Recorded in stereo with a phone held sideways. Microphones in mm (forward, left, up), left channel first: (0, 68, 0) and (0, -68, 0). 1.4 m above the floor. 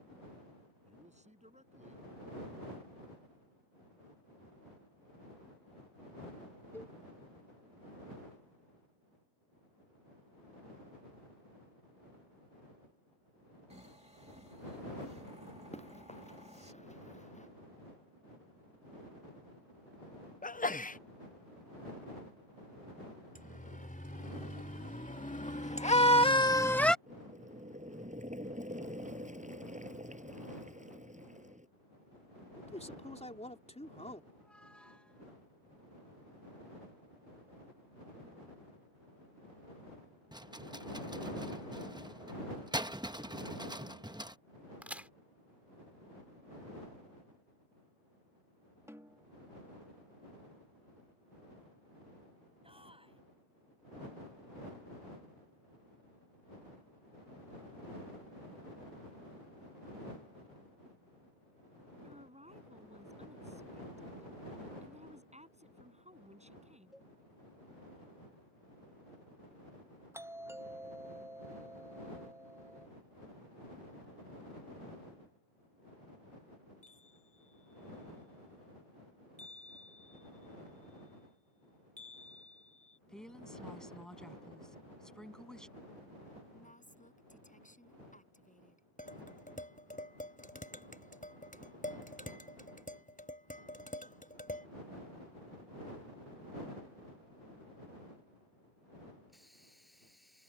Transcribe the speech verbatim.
You will see directly. What do you suppose I want of two home? Peel and slice large apples. Sprinkle with... Mouse look detection activated.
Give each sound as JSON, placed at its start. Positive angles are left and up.
{"t": 0.8, "sound": "a man speaking", "side_deg": -60}
{"t": 6.7, "sound": "a cowbell", "side_deg": 15}
{"t": 13.7, "sound": "snoring", "side_deg": -50}
{"t": 15.7, "sound": "running footsteps", "side_deg": 55}
{"t": 20.4, "sound": "a sneeze", "side_deg": 80}
{"t": 23.4, "sound": "a siren", "side_deg": 85}
{"t": 27.1, "sound": "boiling", "side_deg": -65}
{"t": 32.6, "sound": "a man speaking", "side_deg": 55}
{"t": 34.3, "sound": "a squeak", "side_deg": 10}
{"t": 40.3, "sound": "a rattle", "side_deg": -30}
{"t": 44.8, "sound": "a crack", "side_deg": -10}
{"t": 48.9, "sound": "a snare drum", "side_deg": -20}
{"t": 52.6, "sound": "a shout", "side_deg": -45}
{"t": 62.0, "sound": "a woman speaking", "side_deg": -55}
{"t": 66.9, "sound": "a cowbell", "side_deg": 0}
{"t": 70.1, "sound": "a doorbell", "side_deg": -20}
{"t": 76.8, "sound": "a chime", "side_deg": 70}
{"t": 83.1, "sound": "a woman speaking", "side_deg": 5}
{"t": 86.5, "sound": "a woman speaking", "side_deg": 70}
{"t": 89.0, "sound": "dishes clattering", "side_deg": 80}
{"t": 99.3, "sound": "a hiss", "side_deg": 0}